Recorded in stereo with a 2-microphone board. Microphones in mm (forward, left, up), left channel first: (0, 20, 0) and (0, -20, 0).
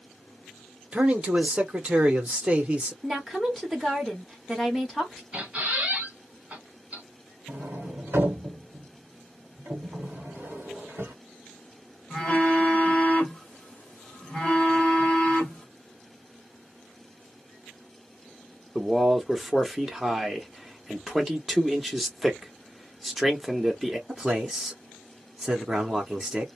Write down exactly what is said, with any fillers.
Turning to his Secretary of State, he said, "Now come into the garden, that I may talk to you." The walls were four feet high and twenty-two inches thick, strengthened at the... "A place," said the brown walking stick.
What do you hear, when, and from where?
0.9 s a man speaking: 25° right (ahead or behind), 0.8 m
3.0 s a woman speaking: centre (ahead or behind), 1.0 m
5.3 s a squeak: 30° right (ahead or behind), 1.5 m
7.5 s a sliding door: 50° right (ahead or behind), 0.6 m
12.1 s a phone buzzing: 20° left (ahead or behind), 1.1 m
18.8 s a man speaking: 5° right (ahead or behind), 0.8 m
24.1 s a man speaking: 10° right (ahead or behind), 0.7 m